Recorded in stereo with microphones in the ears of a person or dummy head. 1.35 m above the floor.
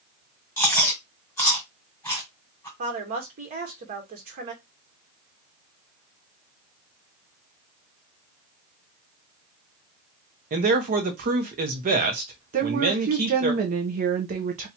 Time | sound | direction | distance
0.6 | chewing | 10° left (ahead or behind) | 1.9 m
2.8 | a woman speaking | 45° right (ahead or behind) | 1.5 m
10.5 | a man speaking | 40° right (ahead or behind) | 1.0 m
12.5 | a woman speaking | 40° right (ahead or behind) | 0.6 m